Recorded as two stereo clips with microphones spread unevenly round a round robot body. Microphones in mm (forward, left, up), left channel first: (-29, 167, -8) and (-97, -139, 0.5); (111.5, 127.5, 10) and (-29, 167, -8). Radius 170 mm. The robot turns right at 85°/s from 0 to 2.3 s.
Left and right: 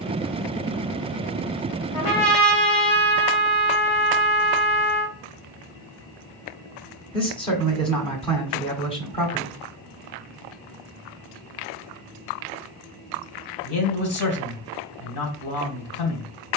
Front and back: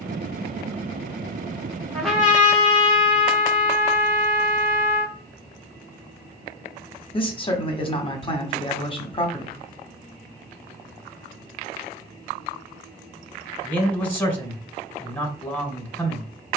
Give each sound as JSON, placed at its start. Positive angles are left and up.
{"t": 1.9, "sound": "a trumpet", "azimuth_deg": 65, "distance_m": 1.8}
{"t": 7.1, "sound": "a man speaking", "azimuth_deg": 20, "distance_m": 1.1}
{"t": 13.6, "sound": "a man speaking", "azimuth_deg": 65, "distance_m": 1.8}